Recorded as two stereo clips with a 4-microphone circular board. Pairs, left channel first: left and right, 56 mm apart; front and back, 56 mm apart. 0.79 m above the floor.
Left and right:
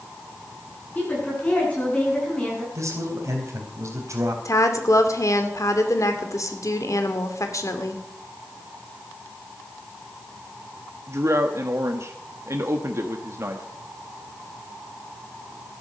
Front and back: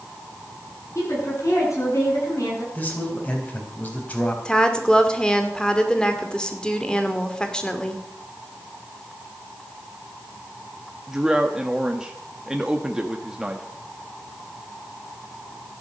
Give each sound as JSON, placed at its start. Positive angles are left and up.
{"t": 0.9, "sound": "a woman speaking", "azimuth_deg": 30, "distance_m": 10.0}
{"t": 2.8, "sound": "a man speaking", "azimuth_deg": -60, "distance_m": 4.0}
{"t": 4.5, "sound": "a woman speaking", "azimuth_deg": 75, "distance_m": 2.5}
{"t": 11.1, "sound": "a man speaking", "azimuth_deg": -105, "distance_m": 1.3}